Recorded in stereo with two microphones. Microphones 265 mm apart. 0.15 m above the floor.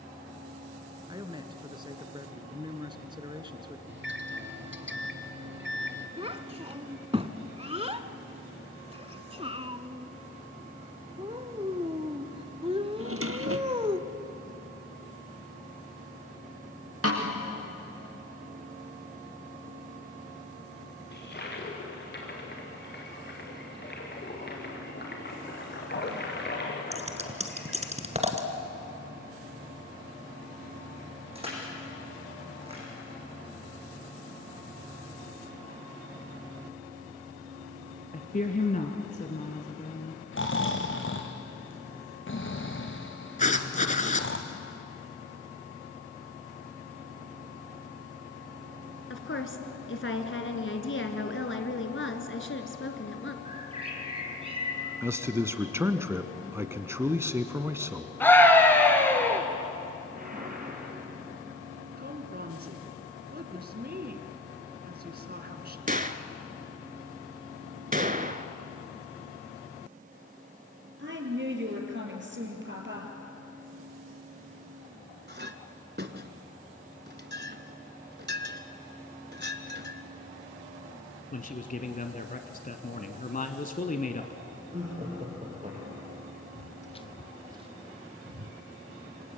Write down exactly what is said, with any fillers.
I omit, for the sake of brevity, the numerous considerations which... Fear him not, said Miles again. Of course, if I had had any idea how ill I really was, I should have spoken at once. As to this return trip, I can truly say for myself. Don't, Bonzi. Goodness me. As you saw how she... I knew you were coming soon, Papa. When she was giving them their breakfast that morning, her mind was fully made up.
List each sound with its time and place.
1.1 s a man speaking: 15° right (ahead or behind), 1.4 m
3.9 s a microwave: 45° right (ahead or behind), 1.8 m
6.2 s a child speaking: 20° right (ahead or behind), 0.9 m
13.0 s a drawer: 60° right (ahead or behind), 1.0 m
17.0 s a snare drum: 60° right (ahead or behind), 4.5 m
21.1 s a toilet flushing: 40° left (ahead or behind), 5 m
26.9 s scissors: 25° right (ahead or behind), 1.6 m
31.4 s crushing: 20° right (ahead or behind), 7 m
38.1 s a woman speaking: 30° left (ahead or behind), 1.4 m
40.3 s snoring: 45° left (ahead or behind), 2 m
43.4 s writing: 30° left (ahead or behind), 1.3 m
49.1 s a woman speaking: 50° left (ahead or behind), 2 m
53.5 s a bird: 20° right (ahead or behind), 3 m
55.0 s a man speaking: 10° right (ahead or behind), 1.0 m
58.2 s a scream: 5° left (ahead or behind), 2.5 m
60.1 s a whoosh: 35° right (ahead or behind), 4 m
62.0 s a woman speaking: 35° right (ahead or behind), 1.8 m
65.9 s a gunshot: 30° right (ahead or behind), 0.9 m
71.0 s a woman speaking: 45° right (ahead or behind), 3.5 m
75.3 s a clink: 40° right (ahead or behind), 1.1 m
81.3 s a man speaking: 30° left (ahead or behind), 1.1 m
84.7 s laughter: 25° right (ahead or behind), 4 m
86.5 s footsteps: 35° left (ahead or behind), 1.1 m; by 88.6 s 65° right (ahead or behind), 1.2 m